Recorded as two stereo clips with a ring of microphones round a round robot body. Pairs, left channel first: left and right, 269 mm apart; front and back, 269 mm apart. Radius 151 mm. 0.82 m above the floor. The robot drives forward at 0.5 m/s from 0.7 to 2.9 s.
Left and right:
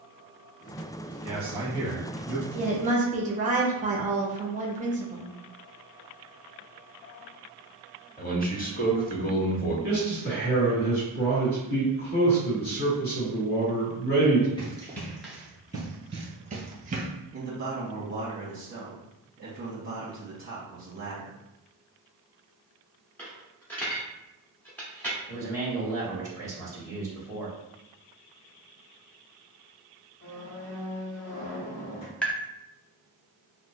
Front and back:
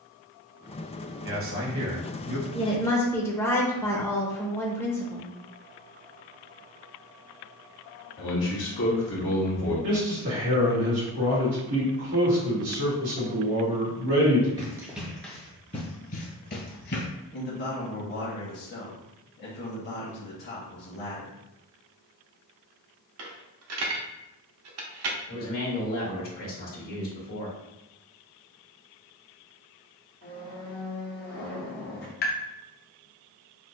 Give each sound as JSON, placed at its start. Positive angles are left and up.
{"t": 1.2, "sound": "a man speaking", "azimuth_deg": -155, "distance_m": 1.2}
{"t": 2.5, "sound": "a woman speaking", "azimuth_deg": -50, "distance_m": 0.8}
{"t": 8.2, "sound": "a man speaking", "azimuth_deg": 35, "distance_m": 1.2}
{"t": 9.8, "sound": "a man speaking", "azimuth_deg": 145, "distance_m": 1.9}
{"t": 14.6, "sound": "running footsteps", "azimuth_deg": 135, "distance_m": 0.8}
{"t": 17.3, "sound": "a man speaking", "azimuth_deg": -40, "distance_m": 1.1}
{"t": 23.2, "sound": "a dropped coin", "azimuth_deg": 170, "distance_m": 0.5}
{"t": 25.3, "sound": "a man speaking", "azimuth_deg": -10, "distance_m": 1.2}
{"t": 30.2, "sound": "a squeak", "azimuth_deg": 60, "distance_m": 0.8}
{"t": 32.2, "sound": "tapping", "azimuth_deg": 5, "distance_m": 0.7}